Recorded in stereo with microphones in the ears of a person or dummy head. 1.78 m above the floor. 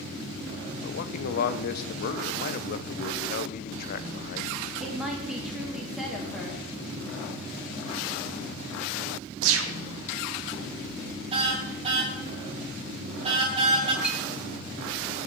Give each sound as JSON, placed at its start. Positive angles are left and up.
{"t": 0.8, "sound": "a man speaking", "side_deg": 60, "distance_m": 1.2}
{"t": 4.8, "sound": "a woman speaking", "side_deg": 0, "distance_m": 2.5}
{"t": 9.4, "sound": "a gunshot", "side_deg": -80, "distance_m": 1.7}
{"t": 11.3, "sound": "a car horn", "side_deg": -30, "distance_m": 5.5}
{"t": 14.0, "sound": "a clink", "side_deg": -5, "distance_m": 1.2}